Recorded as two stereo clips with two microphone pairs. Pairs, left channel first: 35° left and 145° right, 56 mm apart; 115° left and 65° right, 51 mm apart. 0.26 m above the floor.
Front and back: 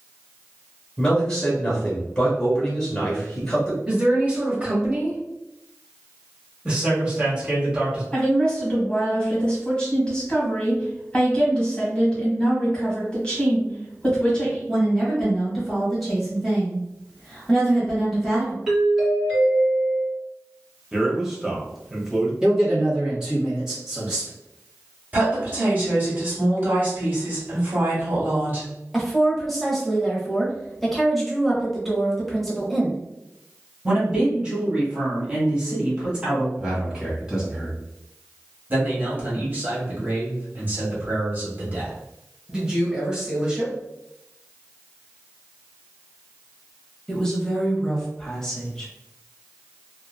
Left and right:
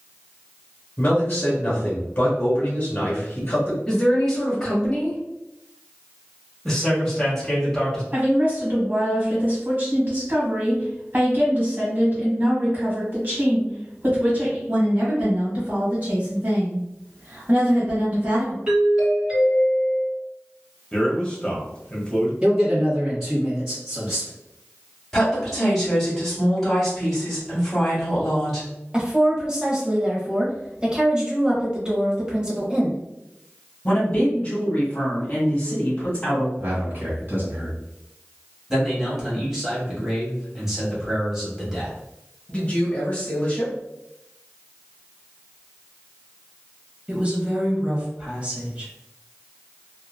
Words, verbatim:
Melik said nothing, but opening his knife, he cut the... Is there any sort of company? The circumstance gave the doctor... Having rested a while after this fortunate discovery, I again descended and now recovered the chain, with which I... One had never been known to follow the chase in vain. Another had been indefatigable. There it was stopped and floated... You'll get another in two minutes, Solstice. Cut the potatoes into small diced pieces and fry in hot lard. At four precisely, therefore, the carriage drew up at the door of the principal inn. When a big jewelry firm in the city puts out... I don't care, it doesn't hurt. Then they knelt on each side of the grave and said the prayers of the dead. Did you ever sail a ship? It was a very rough passage.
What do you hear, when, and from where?
1.0 s a man speaking: 95° left, 1.1 m
3.9 s a woman speaking: 175° right, 1.0 m
6.7 s a man speaking: 175° right, 1.5 m
8.1 s a woman speaking: 35° right, 1.7 m
14.7 s a woman speaking: 60° right, 1.2 m
18.7 s a doorbell: 70° right, 1.7 m
20.9 s a man speaking: 135° left, 0.9 m
22.4 s a man speaking: 95° right, 1.6 m
25.1 s a woman speaking: 165° right, 1.3 m
28.9 s a woman speaking: 55° right, 0.9 m
33.9 s a woman speaking: 160° left, 1.6 m
36.6 s a man speaking: 75° right, 1.8 m
38.7 s a man speaking: 140° right, 1.3 m
42.5 s a man speaking: 150° left, 1.5 m
47.1 s a woman speaking: 40° right, 1.0 m